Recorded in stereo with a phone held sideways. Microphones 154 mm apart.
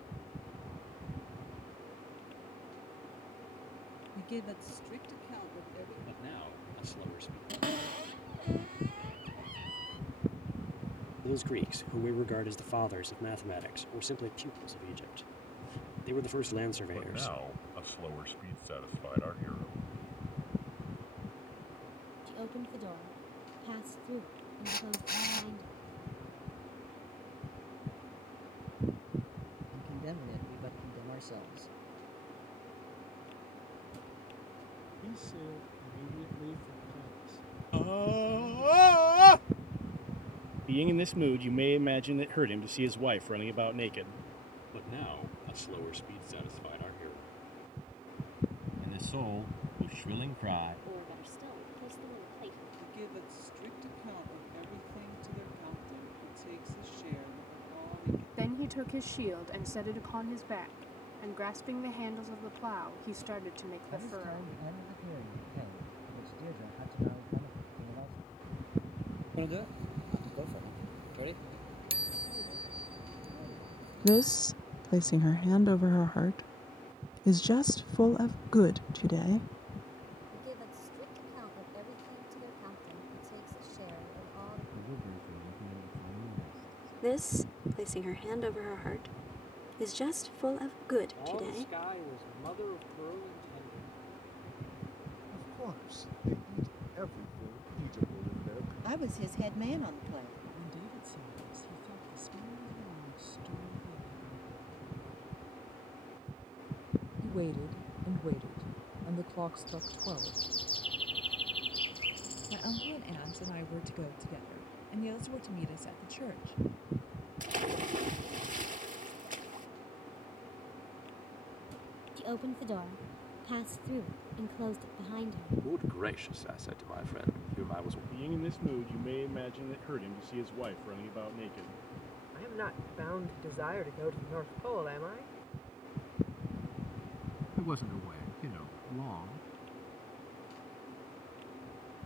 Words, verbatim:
We gave a strict account of everything. But now, a slower speed. Those Greeks, who we regard as the fathers of mathematics, were simply pupils of Egypt. They were the first land surveyors. But now, a slower speed satisfied our hero. She opened the door, passed through, and closed it behind her. In condemning it, we but condemn ourselves. He sailed immediately for Paris. Uh, Being in this mood, you may imagine it hurt him to see his wife running about naked. But now, a slower speed satisfied our hero. And his soul, whose shrilling cry, or better still, place them in a plate. To give a strict account of everything to their captain, who takes his share of all he can. Then he took his shield and set it upon his back, and grasping the handles of the plow, he started to make the furrow. The end of the period came, which Deirdre had to now benefit from it also. Want to do it? Go for it. Ready? This, placing her hand over her heart, is just full of good today. We give a strict account of everything to their captain, who takes a share of all. This, placing her hand over her heart, is just full of good all today. The sky was mother of pearl and tender. Of course, they eat everything eatable in there. I was his head man on the plane. When David saw this, he felt the Spirit of the Lord stir within him. He waited and waited, and the clock struck twelve. My uncle and aunt and I were to go together, and the others were to meet us at the church. She opened the door, passed through, and closed it behind her. Good gracious, I said to my friend, whom I was... Being in this mood, you may imagine it hurt him to see his wife running about naked. I am not bound to desire to go to the North Pole, am I? It wasn't a way, you know, long.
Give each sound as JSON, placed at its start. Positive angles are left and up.
{"t": 4.2, "sound": "a woman speaking", "side_deg": 80}
{"t": 6.1, "sound": "a man speaking", "side_deg": 75}
{"t": 7.5, "sound": "a cupboard door", "side_deg": -65}
{"t": 11.2, "sound": "a man speaking", "side_deg": 65}
{"t": 16.9, "sound": "a man speaking", "side_deg": 15}
{"t": 22.3, "sound": "a woman speaking", "side_deg": -35}
{"t": 24.6, "sound": "a camera shutter", "side_deg": 80}
{"t": 29.7, "sound": "a man speaking", "side_deg": -75}
{"t": 35.0, "sound": "a man speaking", "side_deg": -5}
{"t": 37.7, "sound": "a scream", "side_deg": 65}
{"t": 40.7, "sound": "a man speaking", "side_deg": -60}
{"t": 44.7, "sound": "a man speaking", "side_deg": 65}
{"t": 48.8, "sound": "a man speaking", "side_deg": -65}
{"t": 50.9, "sound": "a woman speaking", "side_deg": -55}
{"t": 52.8, "sound": "a woman speaking", "side_deg": -70}
{"t": 58.4, "sound": "a woman speaking", "side_deg": -20}
{"t": 63.9, "sound": "a man speaking", "side_deg": -85}
{"t": 69.4, "sound": "a bicycle bell", "side_deg": -40}
{"t": 74.0, "sound": "a woman speaking", "side_deg": 25}
{"t": 80.3, "sound": "a woman speaking", "side_deg": -25}
{"t": 84.7, "sound": "a man speaking", "side_deg": -60}
{"t": 87.0, "sound": "a woman speaking", "side_deg": 0}
{"t": 91.2, "sound": "a man speaking", "side_deg": 45}
{"t": 95.3, "sound": "a man speaking", "side_deg": -25}
{"t": 98.8, "sound": "a woman speaking", "side_deg": -50}
{"t": 100.5, "sound": "a woman speaking", "side_deg": -35}
{"t": 107.2, "sound": "a woman speaking", "side_deg": -30}
{"t": 109.7, "sound": "a bird", "side_deg": 35}
{"t": 112.5, "sound": "a woman speaking", "side_deg": 65}
{"t": 117.4, "sound": "a splash", "side_deg": -60}
{"t": 122.2, "sound": "a woman speaking", "side_deg": -35}
{"t": 125.6, "sound": "a man speaking", "side_deg": -5}
{"t": 128.1, "sound": "a man speaking", "side_deg": -5}
{"t": 132.3, "sound": "a woman speaking", "side_deg": -10}
{"t": 137.6, "sound": "a man speaking", "side_deg": 10}